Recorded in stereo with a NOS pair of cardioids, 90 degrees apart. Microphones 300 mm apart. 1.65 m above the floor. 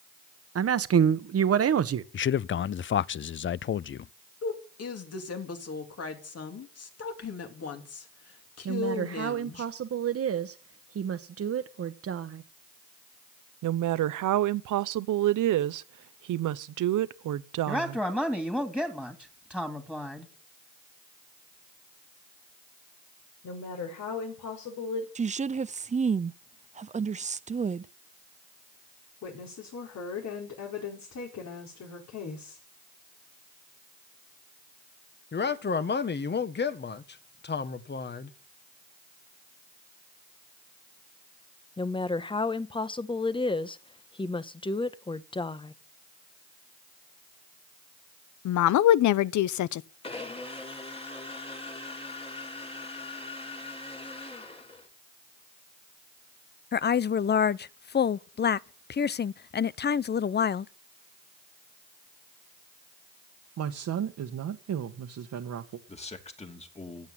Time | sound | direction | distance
0.6 | a man speaking | 45° right | 1.3 m
2.1 | a man speaking | 40° left | 0.6 m
4.4 | a woman speaking | 50° left | 3.5 m
8.7 | a woman speaking | 50° right | 1.2 m
13.6 | a woman speaking | 70° right | 1.0 m
17.7 | a man speaking | 5° left | 3 m
23.4 | a woman speaking | 70° left | 5.5 m
25.1 | a woman speaking | 20° right | 0.6 m
29.2 | a woman speaking | 60° left | 4.5 m
35.3 | a man speaking | 35° left | 1.7 m
41.8 | a woman speaking | 15° left | 1.2 m
48.5 | a woman speaking | 65° left | 0.7 m
50.0 | a blender | 20° left | 2.5 m
56.7 | a woman speaking | 35° left | 0.7 m
63.6 | a woman speaking | 60° right | 1.5 m
65.9 | a man speaking | 20° left | 3 m